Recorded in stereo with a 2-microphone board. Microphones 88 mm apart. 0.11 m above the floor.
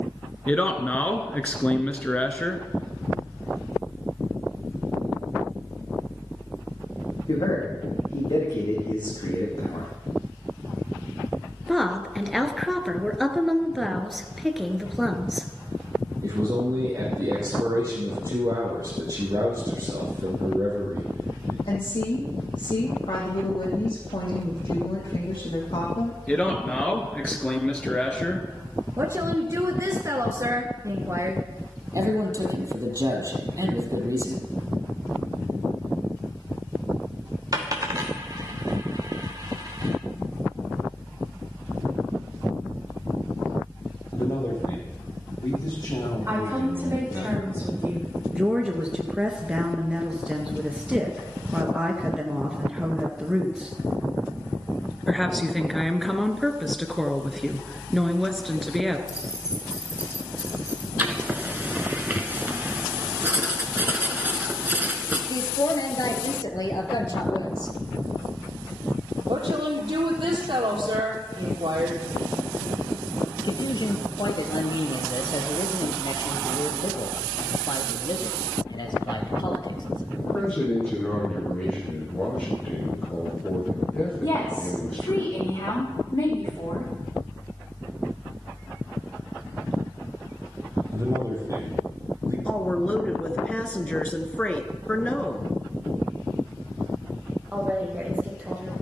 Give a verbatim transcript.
"You don't know?" exclaimed Mister Asher. You heard. He dedicated his creative power. Bob and Alf Cropper were up among the boughs, picking the plums. It was only at the expiration of two hours that she roused herself from her reverie. "And see, see," cried the little Whitneys, pointing with jubilant fingers to their papa. "You don't know?" exclaimed Mister Asher. "What shall we do with this fellow, sir?" he inquired. Everyone took him for the judge, and with good reason. "I come to make terms with you." Georgia was to press down the nettle stems with a stick, while I cut them off and hoed up the roots. "Perhaps you think I am come on purpose to quarrel with you, knowing Weston to be out." These four men died instantly of gunshot wounds. "What shall I do with this fellow, sir?" he inquired. Confusion quite as unmeaningless as originally connecting the word liberal applied to religion and as applied to politics. President's inauguration in Washington called forth an epiphany. Yes, three anyhow, maybe four. Another thing. All were loaded with passengers and freight for no. Already their instinct told her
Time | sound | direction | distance
0.5 | a man speaking | 15° left (ahead or behind) | 1.5 m
7.3 | a man speaking | 60° left (ahead or behind) | 6 m
11.7 | a woman speaking | centre (ahead or behind) | 1.5 m
16.2 | a man speaking | 35° right (ahead or behind) | 4 m
21.7 | a woman speaking | 65° left (ahead or behind) | 5.5 m
26.3 | a man speaking | 15° left (ahead or behind) | 2.5 m
29.0 | a woman speaking | 35° right (ahead or behind) | 1.3 m
31.9 | a man speaking | 35° right (ahead or behind) | 2.5 m
37.5 | a dropped coin | 40° right (ahead or behind) | 2.5 m
44.1 | a man speaking | 50° left (ahead or behind) | 5 m
46.3 | a woman speaking | 25° right (ahead or behind) | 7.5 m
48.3 | a woman speaking | 15° right (ahead or behind) | 1.8 m
55.1 | a woman speaking | centre (ahead or behind) | 1.3 m
59.1 | keys jangling | 40° left (ahead or behind) | 2.5 m
61.0 | writing | 20° right (ahead or behind) | 1.5 m
65.3 | a woman speaking | 45° left (ahead or behind) | 1.8 m
69.3 | a woman speaking | 65° right (ahead or behind) | 4 m
73.4 | a man speaking | 55° left (ahead or behind) | 2 m
80.2 | a man speaking | 20° left (ahead or behind) | 6.5 m
84.2 | a woman speaking | 50° left (ahead or behind) | 7.5 m
90.9 | a man speaking | 35° right (ahead or behind) | 4 m
92.5 | a woman speaking | 15° left (ahead or behind) | 1.3 m
97.5 | a woman speaking | 15° right (ahead or behind) | 3.5 m